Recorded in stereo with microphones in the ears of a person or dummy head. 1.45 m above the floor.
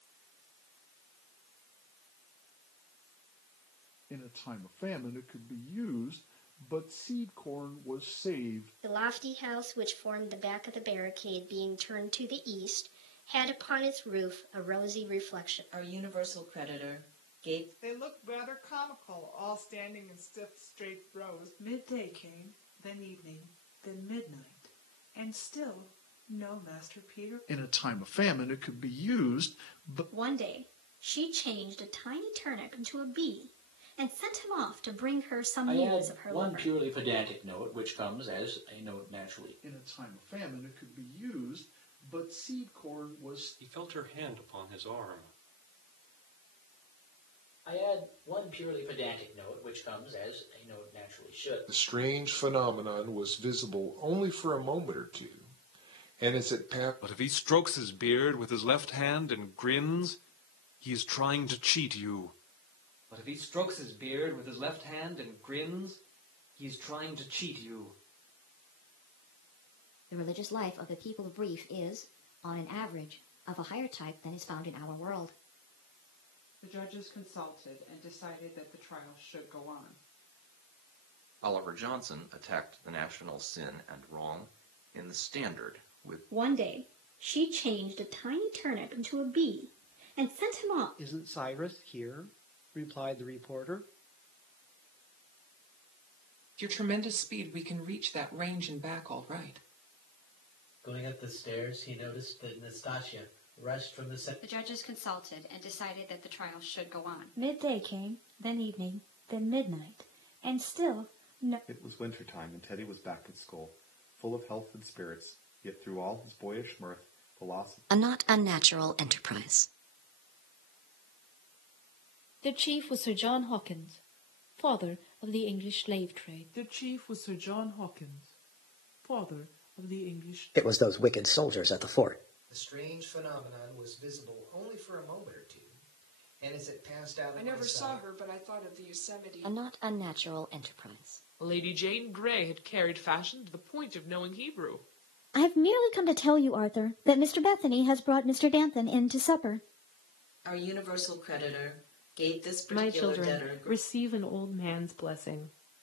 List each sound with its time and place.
4.1 s a man speaking: 15° left (ahead or behind), 1.2 m
8.8 s a woman speaking: 75° right (ahead or behind), 1.8 m
15.7 s a woman speaking: 40° right (ahead or behind), 2.5 m
17.8 s a woman speaking: 45° left (ahead or behind), 2 m
21.6 s a woman speaking: 85° left, 3 m
27.5 s a man speaking: 75° left (ahead or behind), 1.3 m
30.1 s a woman speaking: 65° right (ahead or behind), 2.5 m
35.7 s a man speaking: 25° right (ahead or behind), 3 m
39.6 s a man speaking: 5° right (ahead or behind), 3.5 m
43.6 s a man speaking: 65° right (ahead or behind), 3.5 m
47.7 s a man speaking: 40° left (ahead or behind), 6 m
51.7 s a man speaking: 25° right (ahead or behind), 1.8 m
57.0 s a man speaking: 75° left (ahead or behind), 0.9 m
63.1 s a man speaking: 10° right (ahead or behind), 3 m
70.1 s a woman speaking: 85° left, 1.0 m
76.6 s a woman speaking: 75° left (ahead or behind), 2.5 m
81.4 s a man speaking: 60° right (ahead or behind), 1.7 m
86.3 s a woman speaking: 45° right (ahead or behind), 1.3 m
91.0 s a man speaking: 10° left (ahead or behind), 1.6 m
96.6 s a woman speaking: 35° right (ahead or behind), 2.5 m
100.8 s a man speaking: 30° left (ahead or behind), 5.5 m
104.4 s a woman speaking: 80° left, 2 m
107.4 s a woman speaking: 20° right (ahead or behind), 1.4 m
111.7 s a man speaking: 15° left (ahead or behind), 1.6 m
117.9 s a woman speaking: 75° right (ahead or behind), 0.7 m
122.4 s a woman speaking: 40° left (ahead or behind), 1.1 m
126.5 s a woman speaking: 50° left (ahead or behind), 1.1 m
130.6 s a man speaking: 20° left (ahead or behind), 0.8 m
132.5 s a man speaking: 80° right, 4.5 m
137.4 s a woman speaking: 80° right, 4 m
139.4 s a woman speaking: 25° right (ahead or behind), 0.8 m
141.4 s a woman speaking: 80° left, 1.3 m
145.3 s a woman speaking: 25° left (ahead or behind), 0.5 m
150.4 s a woman speaking: 85° left, 4 m
152.7 s a woman speaking: 40° left (ahead or behind), 0.8 m